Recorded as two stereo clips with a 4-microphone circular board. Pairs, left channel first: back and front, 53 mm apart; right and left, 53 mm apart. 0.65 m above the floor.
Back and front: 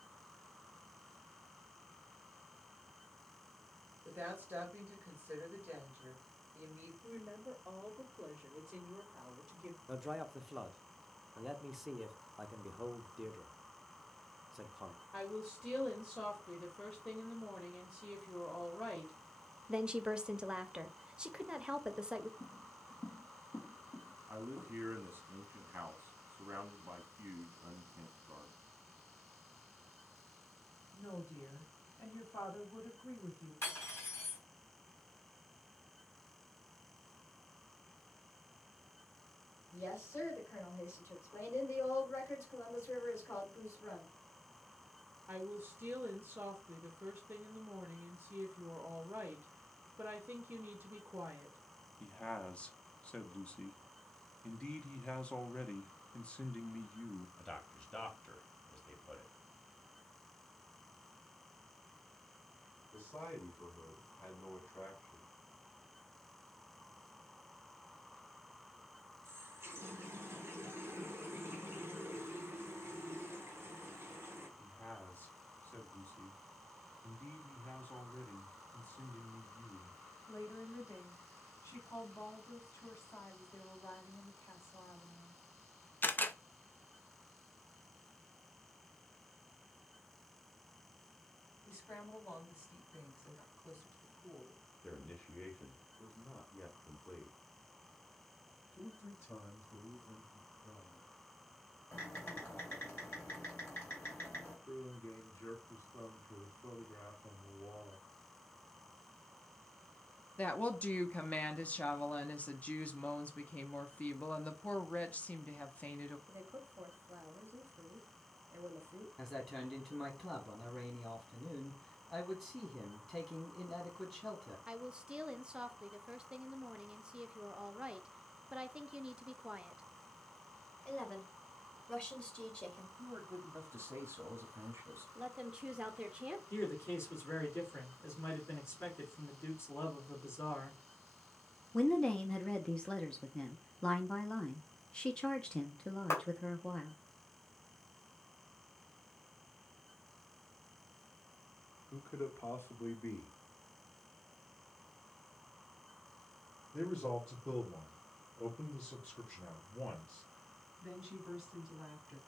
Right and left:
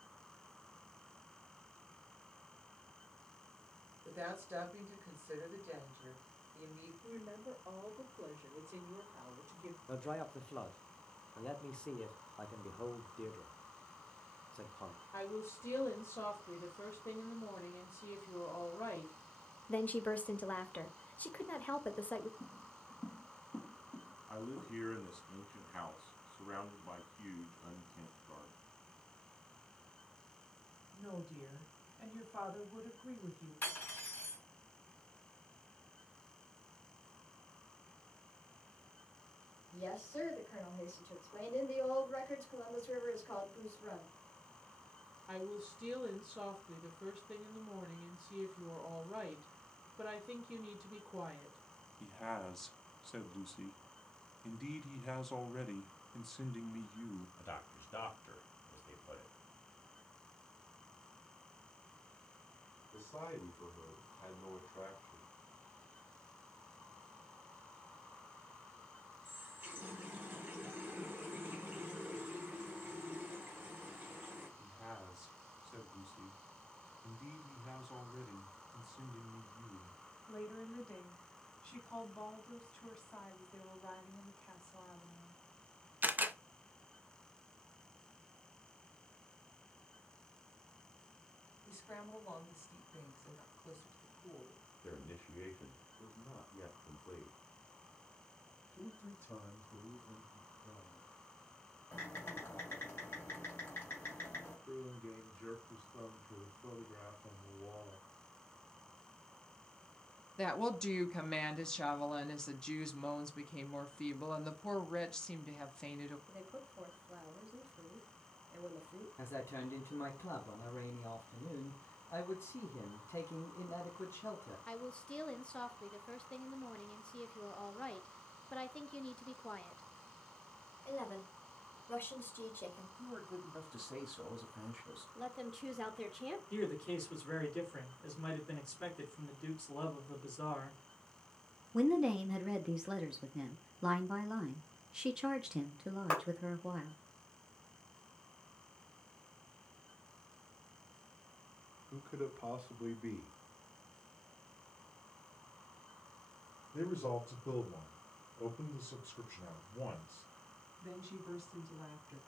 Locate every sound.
4.0 s a woman speaking: 50° left, 1.7 m
7.0 s a woman speaking: 70° left, 1.8 m
9.9 s a man speaking: 80° right, 0.6 m
15.1 s a woman speaking: 115° right, 1.1 m
19.7 s a woman speaking: 60° right, 0.6 m
22.4 s footsteps: 110° left, 0.8 m; by 24.8 s 150° right, 1.8 m
24.3 s a man speaking: 15° right, 0.8 m
30.9 s a woman speaking: straight behind, 1.5 m
33.6 s cutlery clinking: 145° right, 2 m
39.7 s a woman speaking: 135° right, 2.5 m
45.3 s a woman speaking: 30° left, 0.8 m
52.0 s a man speaking: 165° right, 0.7 m
57.4 s a man speaking: 110° right, 1.3 m
62.9 s a man speaking: 125° right, 2.5 m
69.2 s a running tap: 40° left, 1.4 m
74.6 s a man speaking: 170° left, 1.4 m
80.3 s a woman speaking: 160° right, 2.0 m
86.0 s a camera shutter: 135° left, 0.5 m
91.6 s a woman speaking: 125° right, 2.5 m
94.8 s a man speaking: 110° right, 0.9 m
98.7 s a man speaking: 155° right, 2.5 m
101.9 s typing on a keyboard: 135° right, 2.5 m
104.7 s a man speaking: 170° right, 1.3 m
110.4 s a woman speaking: 155° right, 0.7 m
116.3 s a woman speaking: 25° left, 1.0 m
119.2 s a man speaking: 105° right, 1.4 m
124.7 s a woman speaking: 50° right, 0.6 m
130.8 s a woman speaking: 120° right, 1.3 m
133.0 s a man speaking: 30° left, 1.1 m
135.2 s a woman speaking: straight ahead, 0.7 m
136.5 s a man speaking: 160° right, 2.5 m
141.7 s a woman speaking: 145° left, 0.5 m
146.1 s a clap: 165° right, 1.6 m
151.9 s a man speaking: 155° left, 1.0 m
156.7 s a man speaking: 110° right, 2 m
160.8 s a woman speaking: 80° left, 2.5 m